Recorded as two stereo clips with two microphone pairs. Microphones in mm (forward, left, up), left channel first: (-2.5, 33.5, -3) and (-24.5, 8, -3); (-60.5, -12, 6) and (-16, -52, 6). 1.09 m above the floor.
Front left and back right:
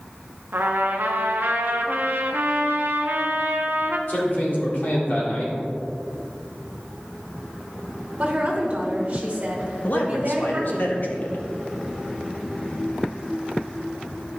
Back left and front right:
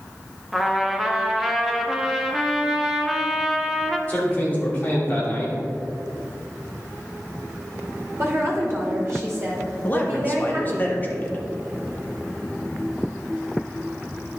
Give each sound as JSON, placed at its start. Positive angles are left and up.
{"t": 0.5, "sound": "a trumpet", "azimuth_deg": -130, "distance_m": 0.9}
{"t": 4.1, "sound": "a man speaking", "azimuth_deg": 80, "distance_m": 2.5}
{"t": 8.2, "sound": "a woman speaking", "azimuth_deg": -80, "distance_m": 1.5}
{"t": 9.8, "sound": "a man speaking", "azimuth_deg": 80, "distance_m": 1.3}